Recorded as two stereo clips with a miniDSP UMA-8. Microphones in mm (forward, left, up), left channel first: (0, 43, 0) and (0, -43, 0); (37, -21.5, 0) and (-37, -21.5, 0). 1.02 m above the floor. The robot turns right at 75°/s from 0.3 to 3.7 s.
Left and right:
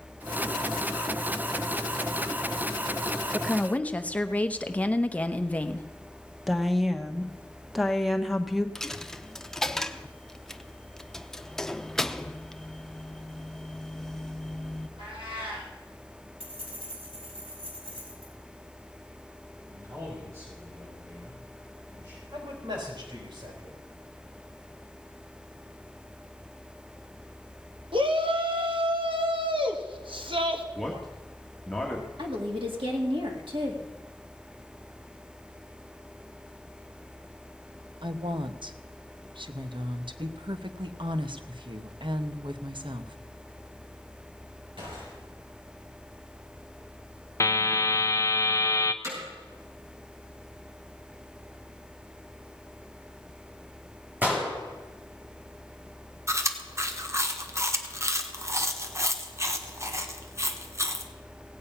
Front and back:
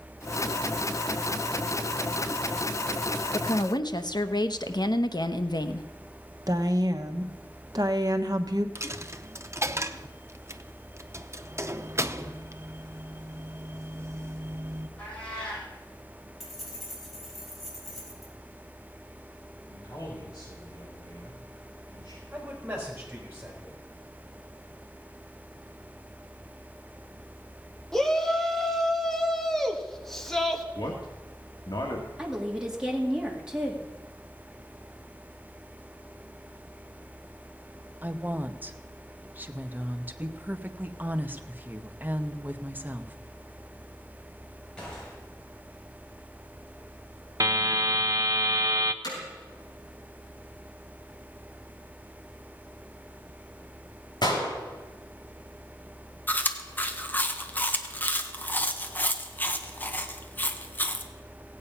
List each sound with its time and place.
3.3 s a woman speaking: 10° right, 0.8 m; by 5.9 s 15° left, 0.8 m
6.5 s a woman speaking: straight behind, 1.1 m
8.8 s a dropped coin: 170° left, 0.6 m
15.0 s a cat meowing: 75° right, 5.5 m
16.4 s keys jangling: 90° right, 4 m
19.7 s a man speaking: 40° right, 5 m
22.3 s a man speaking: 110° right, 4 m
27.9 s a shout: 85° right, 1.4 m
30.8 s a man speaking: straight ahead, 1.9 m
32.2 s a woman speaking: 100° right, 2 m
38.0 s a woman speaking: 110° right, 0.9 m
44.8 s a gunshot: 80° right, 7 m
47.4 s a buzzer: 145° left, 0.5 m
49.0 s hammering: 35° right, 6.5 m
54.2 s an explosion: 20° right, 6 m
56.3 s chewing: 55° right, 1.0 m